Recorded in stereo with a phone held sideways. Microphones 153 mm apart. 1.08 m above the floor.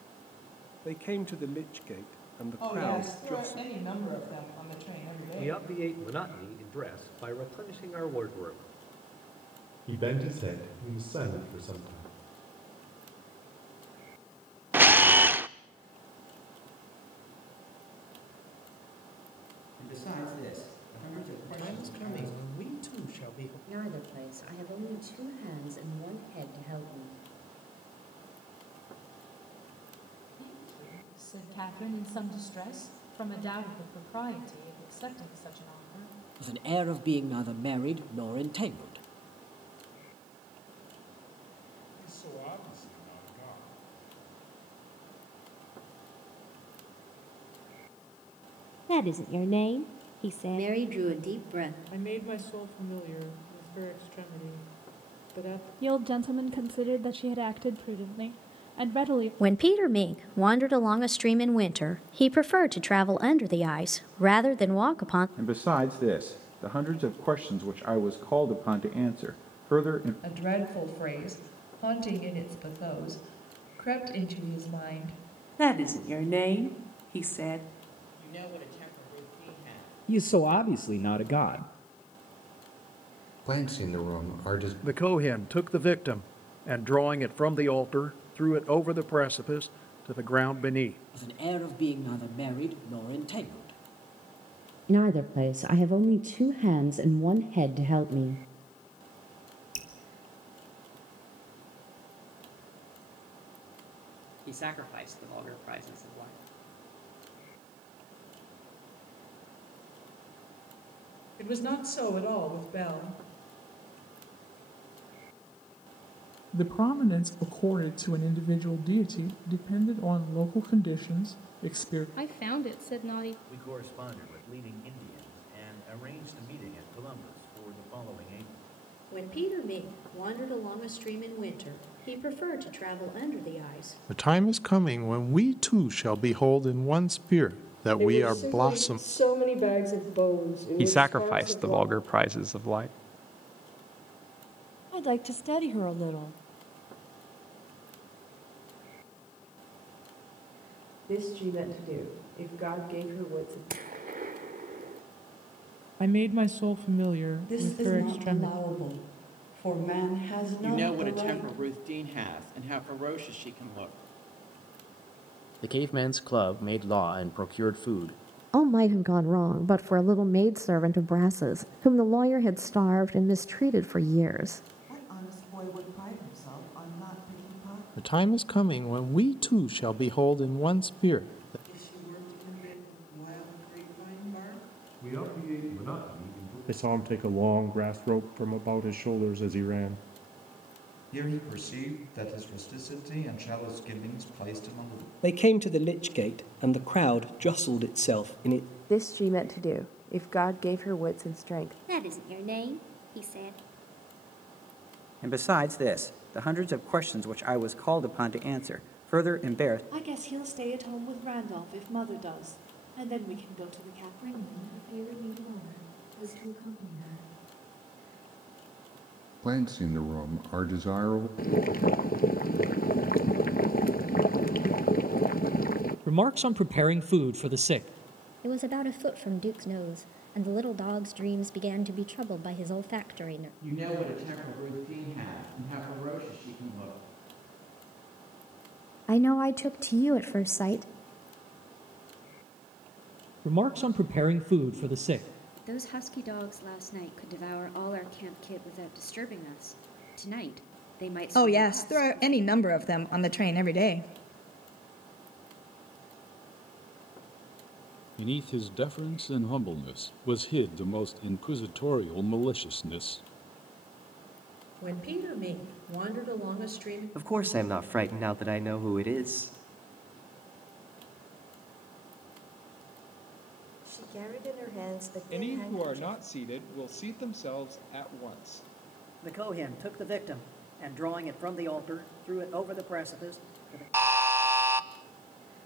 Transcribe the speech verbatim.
They came to the Lich Gate, and the oh, crowd yes. There are any number of them on the train every day. We obviate monotony in dress by replenishing our wardrobe. He bent his head and was silent for some time. And besides this, the hundreds of questions... Time is coming when we too shall be... Neither place. I have only two hands and one head to help me. Said Catherine in some distress, from a doubt of the propriety of accepting such an offer. With an air of being neither married nor entangled. He's so obviously not a god. That isn't your name, he said. Mary drew a deep breath. I made my soul familiar with her extremity, but at the old gentleman considered that she had acted prudently. And readily. When Peter Mink wandered along a stream in winter, he preferred to travel under the ice rather than walk upon. And besides this, the hundreds of questions which I was called upon to answer, further in a dreadful phrase, haunting in its pathos, crept into his mind. That isn't your name, he said. You know what a temper Ruth had. He is so obviously not a god. Glancing the room, artist. The Kohen took the victim, and drawing it from the altar, threw it over the precipice to the ground beneath. With an air of being neither married nor entangled. In either place, I have only two hands and one head to help me. He sacrificed the vulgar prizes of life. It was not so at all with Belle. The prominence accorded to an individual deity depended on local conditions, experience. I found it, said Naughty. We corresponded with leading Indians and arranged a meeting at Columbus for the following April. When Peter Mink wandered along a stream in winter, he preferred to travel under the ice. The time is coming when we too shall behold in one spirit that they we are blossom. So many bags of bones. He sacrificed the vulgar prizes of life. I'd like to study her a little. This she meant to do, if God gave her wits. I made my soul familiar this with her extremity. This is not allowable, for man has not. You know what a temper Ruth Dean has, and how ferocious she can look. The Caveman's Club made law and procured food. All might have gone wrong, but for a little maidservant of Brass's, whom the lawyer had starved and mistreated for years. The time is coming when we too shall behold in one spirit. If she were to commit wild grapevine bark, we obviate monotony. They saw him take a long grass rope from about his shoulders as he ran. Here he perceived that his rusticity and shallow skimmings placed him aloof. They came to the Lich Gate, and the crowd jostled itself in it. This she meant to do, if God gave her wits and strength. That isn't your name, he said. And besides this, the hundreds of questions which I was called upon to answer, further embarrassed. I guess he'll stay at home with Randolph if Mother does, and then we can go to the Catherine. Her favorite new daughter was to accompany her. Glancing the room are desirable. Remarks on preparing food for the sick. It was about a foot from Duke's nose, and the little dog's dreams began to be troubled by his olfactory nerve. You know what a temper Ruth Dean has, and how ferocious she can look. I know I took to you at first sight. Remarks on preparing food for the sick. Those husky dogs last night could devour all our camp kit without disturbing us. Tonight, they might... Oh yes, us. There are any number of them on the train every day. Beneath his deference and humbleness was hid the most inquisitorial maliciousness. When Peter Mink wandered along a stream... Of course I am not frightened now that I know who it is. She carried in her hands the... Any who are not seated will seat themselves at once. The Kohen took the victim, and drawing it from the altar, threw it over the precipice.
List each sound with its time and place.
0.8 s a man speaking: 15° left (ahead or behind), 1.4 m
2.6 s a woman speaking: 35° left (ahead or behind), 8 m
5.4 s a man speaking: 10° left (ahead or behind), 4 m
9.9 s a man speaking: 35° right (ahead or behind), 4.5 m
14.7 s a camera shutter: 15° right (ahead or behind), 0.7 m
19.8 s a man speaking: 70° left (ahead or behind), 9.5 m
21.4 s a man speaking: 70° left (ahead or behind), 4 m
23.7 s a woman speaking: 80° right, 5.5 m
30.4 s a woman speaking: 30° left (ahead or behind), 4.5 m
36.4 s a man speaking: 35° right (ahead or behind), 1.5 m
42.0 s a man speaking: 70° left (ahead or behind), 6 m
48.9 s a woman speaking: 45° left (ahead or behind), 0.8 m
50.5 s a woman speaking: 60° right (ahead or behind), 2.5 m
51.9 s a woman speaking: 55° left (ahead or behind), 3 m
55.8 s a woman speaking: 35° right (ahead or behind), 0.7 m
59.4 s a woman speaking: 5° left (ahead or behind), 0.7 m
65.4 s a man speaking: 10° right (ahead or behind), 1.4 m
70.2 s a woman speaking: 85° left, 5.5 m
75.6 s a woman speaking: 15° left (ahead or behind), 2.5 m
78.2 s a woman speaking: 55° left (ahead or behind), 6.5 m
80.1 s a man speaking: 65° left (ahead or behind), 0.8 m
83.5 s a man speaking: 40° left (ahead or behind), 3.5 m
84.8 s a man speaking: 10° left (ahead or behind), 0.6 m
91.1 s a man speaking: 35° left (ahead or behind), 2.5 m
94.9 s a woman speaking: 55° right (ahead or behind), 0.9 m
99.8 s dripping: 65° left (ahead or behind), 3.5 m
104.5 s a man speaking: 80° right, 3 m
111.4 s a woman speaking: 85° left, 4.5 m
116.5 s a woman speaking: 30° left (ahead or behind), 1.5 m
122.2 s a woman speaking: 65° left (ahead or behind), 1.9 m
123.5 s a man speaking: 15° right (ahead or behind), 5 m
129.1 s a woman speaking: 65° left (ahead or behind), 4 m
134.1 s a man speaking: centre (ahead or behind), 0.7 m
138.0 s a woman speaking: 50° left (ahead or behind), 4.5 m
140.8 s a man speaking: 5° right (ahead or behind), 0.7 m
144.9 s a woman speaking: 40° left (ahead or behind), 1.1 m
151.1 s a woman speaking: 60° right (ahead or behind), 5 m
153.7 s a gunshot: 65° right (ahead or behind), 2 m
156.0 s a woman speaking: 55° right (ahead or behind), 1.0 m
157.5 s a woman speaking: 65° left (ahead or behind), 6.5 m
160.6 s a woman speaking: 60° right (ahead or behind), 2.5 m
165.6 s a man speaking: 30° left (ahead or behind), 0.8 m
168.5 s a woman speaking: 20° right (ahead or behind), 0.6 m
174.9 s a woman speaking: 25° left (ahead or behind), 9.5 m
178.0 s a man speaking: 35° left (ahead or behind), 0.8 m
181.7 s a woman speaking: 75° left (ahead or behind), 9.5 m
185.0 s a man speaking: 10° left (ahead or behind), 8 m
186.7 s a man speaking: 75° right (ahead or behind), 1.0 m
191.1 s a man speaking: 85° left, 6.5 m
195.2 s a man speaking: 50° left (ahead or behind), 1.3 m
198.9 s a woman speaking: 20° left (ahead or behind), 0.8 m
201.9 s a woman speaking: 75° right (ahead or behind), 1.9 m
205.2 s a man speaking: 15° right (ahead or behind), 1.2 m
209.9 s a woman speaking: 50° right (ahead or behind), 2.5 m
214.2 s a woman speaking: 75° right (ahead or behind), 9 m
219.4 s a man speaking: 25° right (ahead or behind), 1.4 m
221.4 s boiling: 70° left (ahead or behind), 0.8 m
226.1 s a man speaking: 45° right (ahead or behind), 0.7 m
228.4 s a woman speaking: 60° right (ahead or behind), 1.0 m
233.6 s a woman speaking: 45° right (ahead or behind), 10 m
239.1 s a woman speaking: 15° left (ahead or behind), 1.4 m
243.4 s a man speaking: 50° right (ahead or behind), 1.0 m
245.6 s a woman speaking: 85° left, 1.9 m
251.3 s a woman speaking: 80° left, 1.0 m
258.2 s a man speaking: 35° left (ahead or behind), 0.7 m
264.8 s a woman speaking: 85° right, 4 m
267.1 s a man speaking: 15° right (ahead or behind), 2 m
273.9 s a woman speaking: 15° right (ahead or behind), 5 m
275.3 s a woman speaking: 45° left (ahead or behind), 1.9 m
279.2 s a man speaking: 15° right (ahead or behind), 3 m
283.9 s a buzzer: 15° right (ahead or behind), 0.9 m